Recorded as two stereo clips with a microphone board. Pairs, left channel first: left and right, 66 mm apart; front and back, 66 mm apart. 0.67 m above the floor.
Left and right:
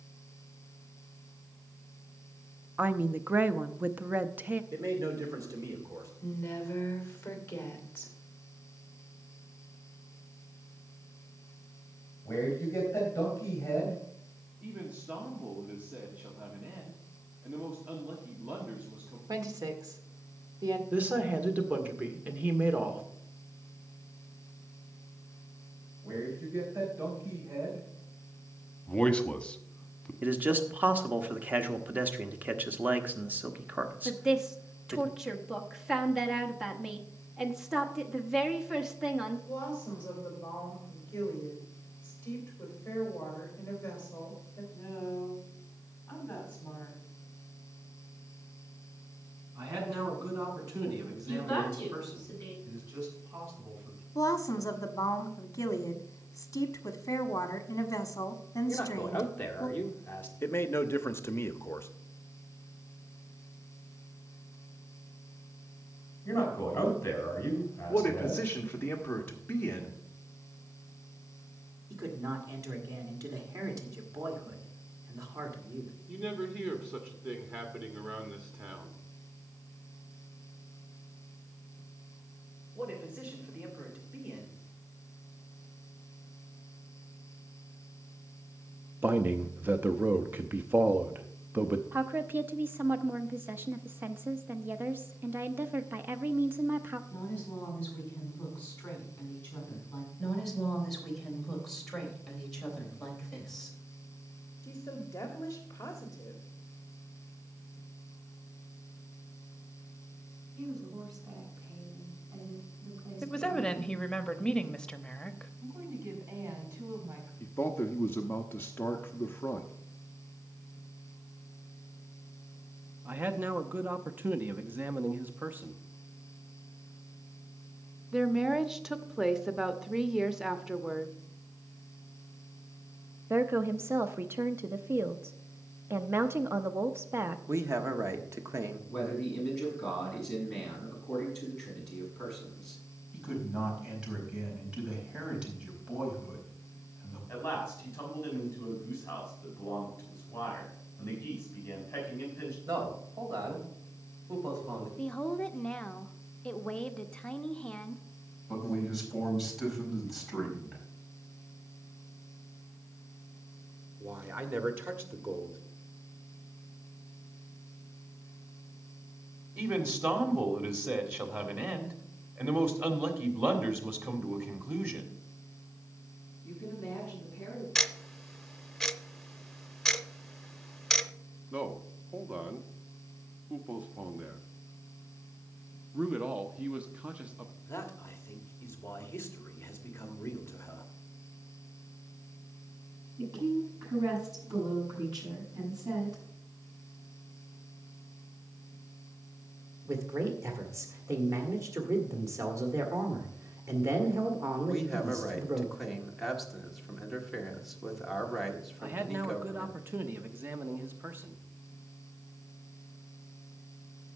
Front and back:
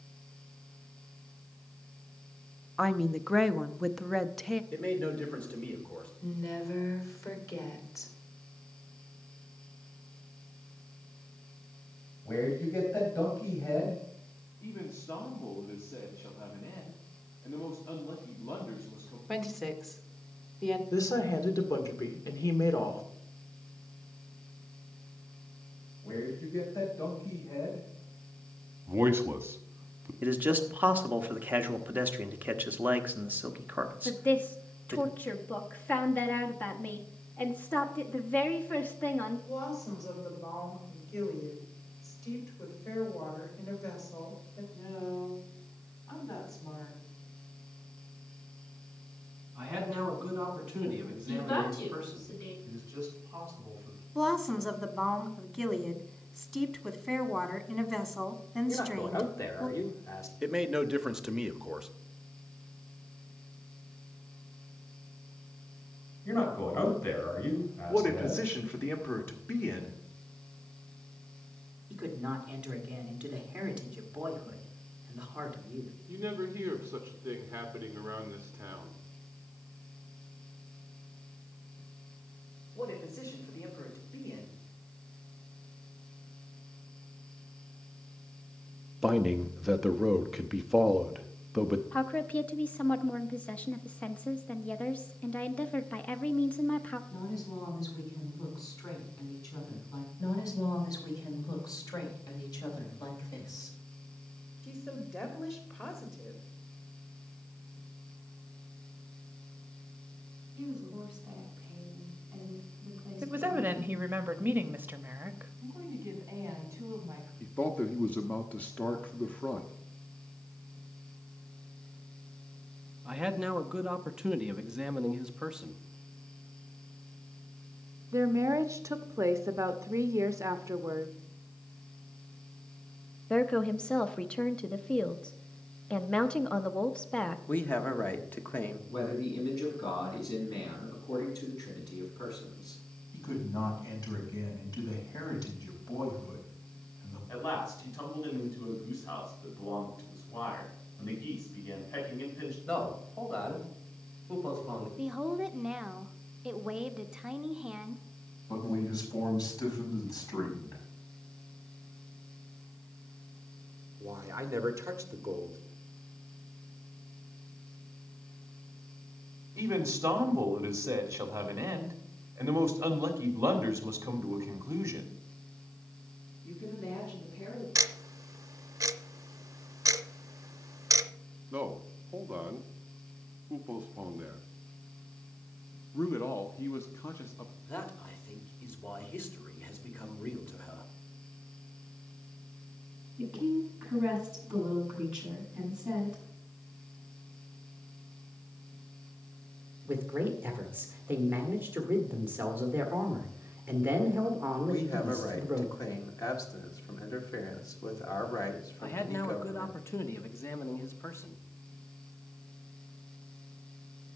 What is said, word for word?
I mean the gray one with the red tail. It made no difference to me, of course. Never forget. Where'd you get that donkey head? Even Stonewall, it is said, shall have an end, and the most unlucky blunders must come. Twenty-six. The end. This I handed to Bunderby, and he made off. Where'd you get that donkey head? Voiceless. It is just possible for the casual pedestrian to catch his legs in the silky carpets. But this torture book found that out about me, and stopped it the very first thing on blossoms of the balm of Gilead, steeped with fair water in a vessel. But no, I'm not smart. I have now a good opportunity of examining this person. It is just possible for blossoms of the balm of Gilead, steeped with fair water in a vessel, then You're strained. You're not going out there, are you? Asked. It made no difference to me, of course. You're not going out there, are you? Asked what a Ned. Position for the Emperor to be in. He could not enter again into the heritage of boyhood and the heart of youth. You never hear of such a thing happening around this town. What a position for the Emperor to be in. Finding that the road could be followed, though but Hawker appeared to be somewhat more in possession of his senses than the others, and I endeavored by every means in my power. Not as long as we can look straight at each other like not as long as we can look straight at each other like this. She's so devilish positive. Here's horseback pain, and the It was evident he remembered meeting Mister Merrick. I'm going to give Anne two of my. He thought that he was about to start for the front. I had now a good opportunity of examining his person. Their marriage took place about three years afterward. Verco himself returned to the fields, and mounting on the wolf's back, we have a right to claim whether the image of God is in man according to the Trinity of persons. He could not enter again into the heritage of boyhood. At last, he tumbled into a goose house that belonged to his squire, and the geese began pecking and pinching. No, hold on. Who postponed it? Behold it now. It waved a tiny hand. Suddenly his form stiffened and straightened. Why, I never touched the gold. Even Stonewall, it is said, shall have an end, and the most unlucky blunders must come to a conclusion. You can imagine the paradox. No, hold on. Who postponed that? Through it all, he was conscious of... That, I think, is why history has become real to her. The king caressed the little creature and said, with great efforts, they managed to rid themselves of their armor, and then held on with We have a right to claim abstinence from interference with our rights from I had now government. A good opportunity of examining his person.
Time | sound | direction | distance
2.8 | a woman speaking | 85° right | 0.6 m
4.7 | a man speaking | 70° right | 2.5 m
6.2 | a woman speaking | 35° left | 2.5 m
12.2 | a man speaking | 45° left | 3 m
14.6 | a man speaking | 35° right | 1.8 m
19.3 | a woman speaking | 85° right | 1.5 m
20.9 | a woman speaking | 25° right | 1.5 m
26.0 | a man speaking | 35° right | 3.5 m
28.9 | a man speaking | 155° left | 0.9 m
30.2 | a man speaking | 135° right | 0.9 m
34.0 | a woman speaking | 15° right | 1.2 m
39.5 | a woman speaking | 30° left | 4 m
44.7 | a woman speaking | 25° left | 5 m
49.5 | a man speaking | 105° right | 5.5 m
51.3 | a woman speaking | 30° left | 7.5 m
52.6 | a man speaking | 125° right | 5 m
54.1 | a woman speaking | 80° left | 1.1 m
58.7 | a man speaking | 35° left | 1.7 m
60.4 | a man speaking | 105° left | 0.7 m
66.2 | a man speaking | 40° left | 4 m
67.9 | a man speaking | 35° left | 1.5 m
71.9 | a man speaking | 110° right | 2 m
76.1 | a man speaking | 135° right | 1.3 m
82.8 | a man speaking | 25° right | 2.5 m
89.0 | a man speaking | 95° right | 0.5 m
91.9 | a woman speaking | 60° right | 0.8 m
97.1 | a woman speaking | 25° left | 5 m
100.2 | a woman speaking | 5° left | 3.5 m
104.6 | a woman speaking | 55° left | 1.5 m
110.5 | a woman speaking | 105° right | 6.5 m
113.2 | a woman speaking | 160° left | 0.9 m
115.6 | a woman speaking | 130° right | 5 m
117.4 | a man speaking | 55° left | 0.7 m
123.0 | a man speaking | 110° right | 0.5 m
128.1 | a woman speaking | 170° right | 0.7 m
133.3 | a woman speaking | 70° right | 0.6 m
137.5 | a man speaking | 60° right | 1.0 m
138.9 | a man speaking | 10° left | 6 m
143.1 | a man speaking | 15° right | 4.5 m
147.3 | a man speaking | 35° left | 5.5 m
152.7 | a man speaking | 75° right | 3.5 m
155.0 | a woman speaking | 125° left | 0.7 m
158.5 | a man speaking | straight ahead | 5 m
164.0 | a man speaking | 140° right | 1.3 m
169.6 | a man speaking | 140° right | 1.7 m
176.4 | a woman speaking | 20° left | 7 m
177.8 | ticking | 170° left | 0.5 m
181.5 | a man speaking | 135° right | 0.8 m
185.9 | a man speaking | 25° right | 0.7 m
187.7 | a man speaking | 45° left | 1.6 m
193.2 | a woman speaking | 105° right | 7 m
199.8 | a man speaking | 125° right | 1.6 m
204.7 | a man speaking | straight ahead | 1.6 m
208.8 | a man speaking | 40° right | 0.9 m